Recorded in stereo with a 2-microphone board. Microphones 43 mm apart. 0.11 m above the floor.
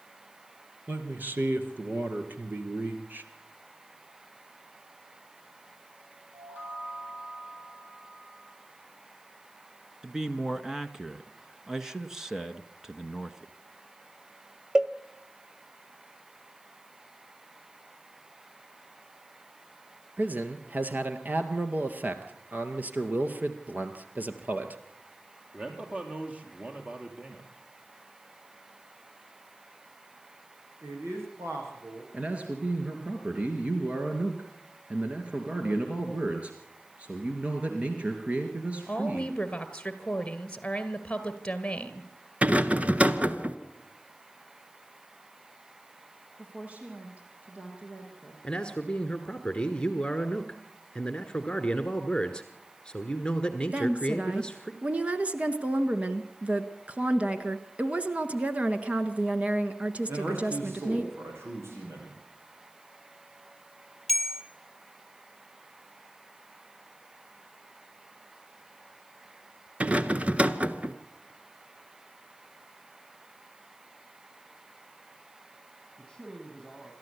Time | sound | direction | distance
0.9 | a man speaking | 45° right (ahead or behind) | 2.5 m
6.3 | a chime | 35° right (ahead or behind) | 9 m
10.0 | a man speaking | 10° right (ahead or behind) | 1.1 m
14.8 | a cowbell | 20° right (ahead or behind) | 0.9 m
20.2 | a man speaking | 40° right (ahead or behind) | 2.0 m
25.5 | a man speaking | 25° right (ahead or behind) | 4 m
30.8 | a man speaking | 80° right | 7 m
32.1 | a man speaking | 30° right (ahead or behind) | 2 m
38.9 | a woman speaking | 15° left (ahead or behind) | 2 m
42.4 | a rattle | 30° right (ahead or behind) | 1.0 m
46.4 | a woman speaking | 35° right (ahead or behind) | 5 m
48.4 | a man speaking | 20° left (ahead or behind) | 1.4 m
53.7 | a woman speaking | 30° right (ahead or behind) | 1.4 m
60.1 | a man speaking | 80° right | 7.5 m
64.1 | a bell | 10° left (ahead or behind) | 2 m
69.8 | a rattle | 30° right (ahead or behind) | 1.0 m
76.0 | a man speaking | 5° left (ahead or behind) | 3 m